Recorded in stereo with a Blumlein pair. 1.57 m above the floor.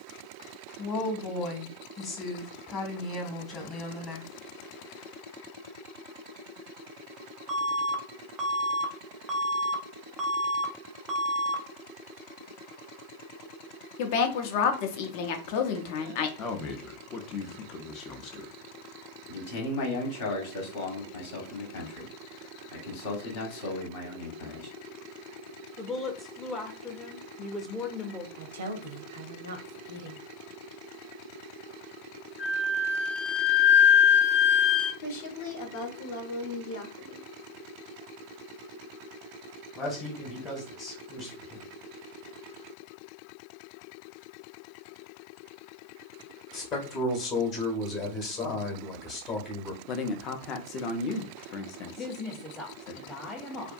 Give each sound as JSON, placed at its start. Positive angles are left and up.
{"t": 0.8, "sound": "a woman speaking", "azimuth_deg": 25, "distance_m": 1.1}
{"t": 7.5, "sound": "an alarm", "azimuth_deg": -30, "distance_m": 0.6}
{"t": 14.0, "sound": "a woman speaking", "azimuth_deg": 45, "distance_m": 0.6}
{"t": 16.4, "sound": "a man speaking", "azimuth_deg": 30, "distance_m": 0.5}
{"t": 19.3, "sound": "a man speaking", "azimuth_deg": 55, "distance_m": 1.0}
{"t": 25.8, "sound": "a woman speaking", "azimuth_deg": 20, "distance_m": 0.6}
{"t": 28.4, "sound": "a woman speaking", "azimuth_deg": -60, "distance_m": 0.6}
{"t": 32.4, "sound": "a flute", "azimuth_deg": 30, "distance_m": 0.9}
{"t": 35.0, "sound": "a woman speaking", "azimuth_deg": 55, "distance_m": 0.9}
{"t": 39.8, "sound": "a man speaking", "azimuth_deg": 30, "distance_m": 1.1}
{"t": 46.5, "sound": "a man speaking", "azimuth_deg": 35, "distance_m": 1.0}
{"t": 49.9, "sound": "a man speaking", "azimuth_deg": 35, "distance_m": 0.6}
{"t": 52.0, "sound": "a woman speaking", "azimuth_deg": 10, "distance_m": 0.8}